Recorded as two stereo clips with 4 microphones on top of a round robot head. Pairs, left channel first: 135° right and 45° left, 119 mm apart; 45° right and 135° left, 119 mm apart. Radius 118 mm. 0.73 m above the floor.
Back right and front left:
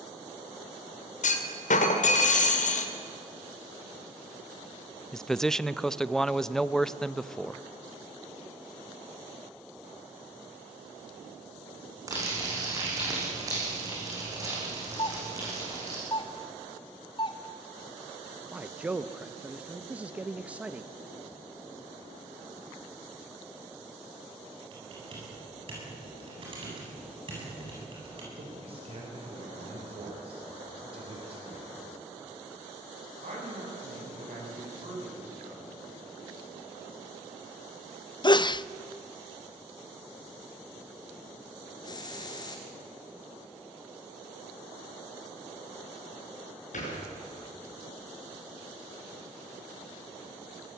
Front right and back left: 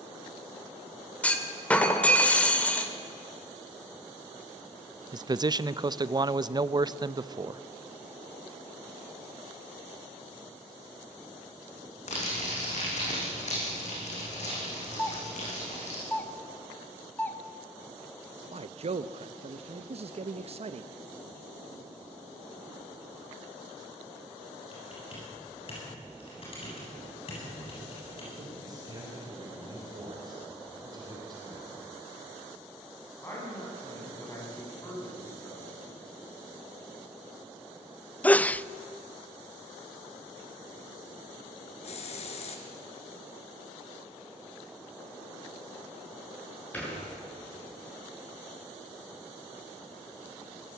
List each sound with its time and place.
1.2 s a clunk: 125° right, 1.9 m
5.1 s a man speaking: 140° left, 0.7 m
12.1 s crumpling: 20° right, 7.5 m
15.0 s a doorbell: 115° right, 1.6 m
18.5 s a man speaking: 120° left, 0.7 m
24.7 s typing on a keyboard: 5° right, 8 m
28.4 s a man speaking: 80° left, 4 m
33.2 s a man speaking: 25° left, 8.5 m
38.2 s a sneeze: 115° right, 0.7 m
41.8 s a hiss: 80° right, 1.9 m
46.7 s a thud: 120° right, 6 m